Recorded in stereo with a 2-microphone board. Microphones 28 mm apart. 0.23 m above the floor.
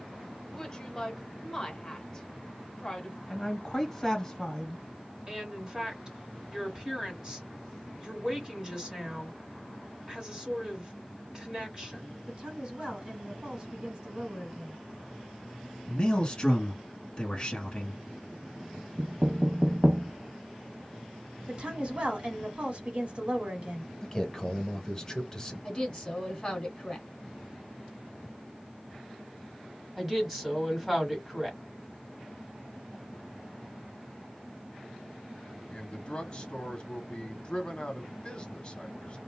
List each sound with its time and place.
0.5 s a woman speaking: 15° left (ahead or behind), 0.9 m
3.3 s a woman speaking: 10° left (ahead or behind), 1.4 m
5.3 s a woman speaking: 25° right (ahead or behind), 1.5 m
12.3 s a woman speaking: 30° right (ahead or behind), 2.0 m
15.9 s a man speaking: 30° left (ahead or behind), 1.2 m
19.0 s knocking: 35° right (ahead or behind), 0.7 m
21.5 s a woman speaking: 40° right (ahead or behind), 1.4 m
24.0 s a man speaking: 20° left (ahead or behind), 1.0 m
25.6 s a woman speaking: 5° left (ahead or behind), 1.5 m
30.0 s a woman speaking: 5° right (ahead or behind), 1.3 m
35.7 s a man speaking: 30° left (ahead or behind), 1.1 m